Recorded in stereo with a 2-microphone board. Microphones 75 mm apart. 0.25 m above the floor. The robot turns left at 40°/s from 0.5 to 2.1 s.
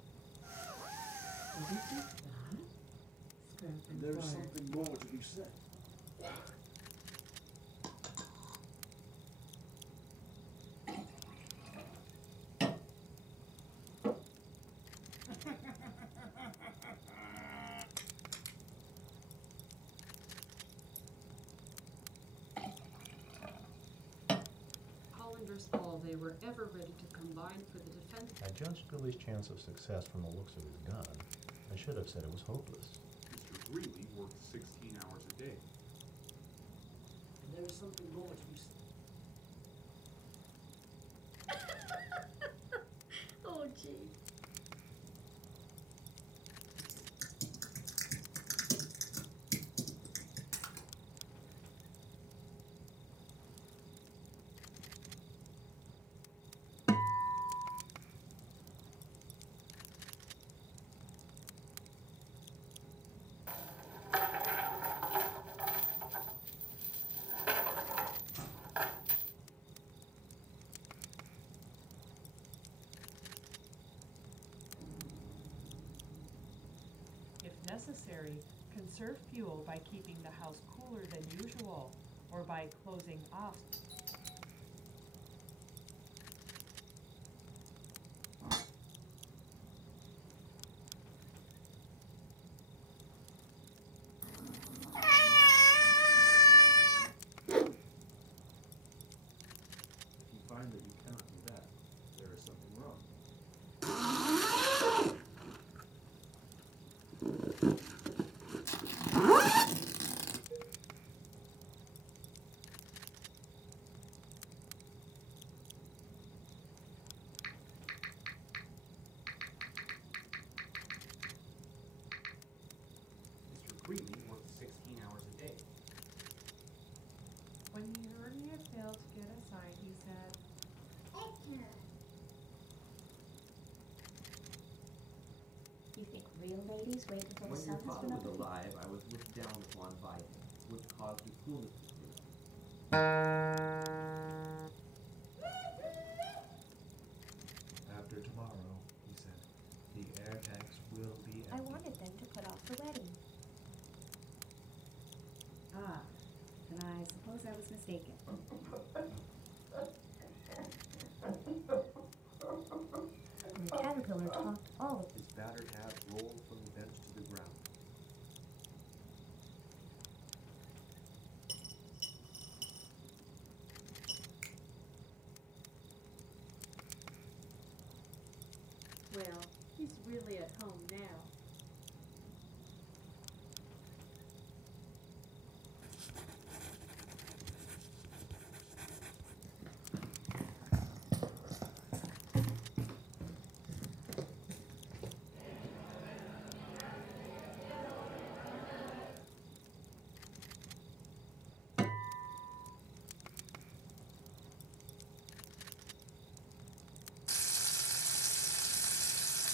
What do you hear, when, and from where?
1.5 s a woman speaking: 20° left (ahead or behind), 3 m; by 4.9 s centre (ahead or behind), 3 m
3.9 s a man speaking: 35° left (ahead or behind), 3 m
6.2 s whispering: 25° left (ahead or behind), 4.5 m
7.8 s a dropped coin: 15° right (ahead or behind), 1.8 m
10.9 s a clink: 5° right (ahead or behind), 4 m
15.3 s laughter: 35° left (ahead or behind), 1.6 m
18.0 s crushing: 55° left (ahead or behind), 3.5 m
22.6 s a clink: 20° left (ahead or behind), 0.8 m
25.1 s a woman speaking: centre (ahead or behind), 2.5 m
28.4 s a man speaking: 15° right (ahead or behind), 1.0 m
33.3 s a man speaking: 20° left (ahead or behind), 2.5 m
37.4 s a man speaking: 5° left (ahead or behind), 2 m
41.5 s a giggle: 15° right (ahead or behind), 0.9 m
46.8 s typing on a keyboard: 50° left (ahead or behind), 1.7 m
50.5 s a splash: 40° left (ahead or behind), 1.8 m
56.9 s a guitar: 45° left (ahead or behind), 0.6 m
63.5 s a rattle: 20° right (ahead or behind), 0.7 m
68.3 s a door slam: centre (ahead or behind), 3.5 m
74.7 s an explosion: 40° left (ahead or behind), 2.5 m
77.4 s a woman speaking: 15° right (ahead or behind), 1.5 m
83.7 s a doorbell: 25° left (ahead or behind), 1.9 m
88.4 s a whoosh: 70° right (ahead or behind), 0.6 m
94.2 s a cat meowing: 65° left (ahead or behind), 0.7 m
97.5 s a whoosh: 10° left (ahead or behind), 0.9 m
100.2 s a man speaking: 45° left (ahead or behind), 2.0 m
103.8 s a zipper: centre (ahead or behind), 0.6 m
108.7 s tearing paper: 40° left (ahead or behind), 1.0 m
110.5 s dishes clattering: 10° left (ahead or behind), 1.5 m
117.4 s typing on a keyboard: 10° left (ahead or behind), 2.0 m
123.5 s a man speaking: 15° left (ahead or behind), 2.5 m
127.7 s a woman speaking: 35° left (ahead or behind), 1.6 m
131.1 s a child speaking: 70° left (ahead or behind), 2.5 m
136.0 s a woman speaking: 45° left (ahead or behind), 2 m
137.4 s a man speaking: 20° right (ahead or behind), 1.8 m
142.9 s a guitar: 25° left (ahead or behind), 0.5 m
145.4 s a scream: 30° left (ahead or behind), 4.5 m
147.9 s a man speaking: 5° right (ahead or behind), 4.5 m
151.5 s a woman speaking: 25° left (ahead or behind), 1.3 m
155.7 s a woman speaking: 15° right (ahead or behind), 2.5 m
158.3 s laughter: 10° left (ahead or behind), 2.5 m
163.6 s a woman speaking: 25° right (ahead or behind), 1.1 m
165.1 s a man speaking: 35° left (ahead or behind), 1.5 m
171.5 s a dropped coin: 15° right (ahead or behind), 3.5 m
174.4 s a finger snap: centre (ahead or behind), 2.5 m
179.1 s a woman speaking: 35° left (ahead or behind), 3 m
185.8 s writing: 10° right (ahead or behind), 0.6 m
189.4 s running footsteps: 10° right (ahead or behind), 1.9 m
195.3 s a microwave: 10° left (ahead or behind), 3.5 m
201.8 s a guitar: 5° right (ahead or behind), 1.8 m
207.3 s frying: 40° left (ahead or behind), 1.4 m